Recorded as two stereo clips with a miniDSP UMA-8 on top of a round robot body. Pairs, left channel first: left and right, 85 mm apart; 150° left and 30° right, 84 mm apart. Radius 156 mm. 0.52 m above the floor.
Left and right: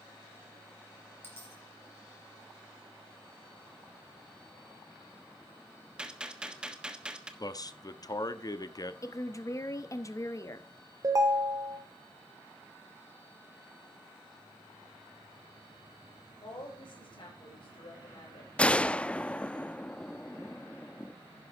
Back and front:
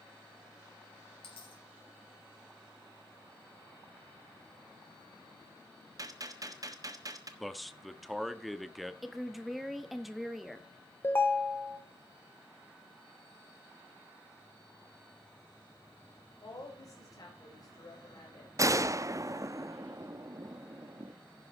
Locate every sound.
1.2 s a dropped coin: 155° left, 3.5 m
6.0 s a gunshot: 15° right, 1.5 m
7.4 s a man speaking: 60° left, 1.0 m
9.0 s a woman speaking: 55° left, 1.1 m
11.0 s a ringtone: 145° right, 1.0 m
16.4 s a woman speaking: 105° left, 4 m
18.6 s a gunshot: 15° left, 0.6 m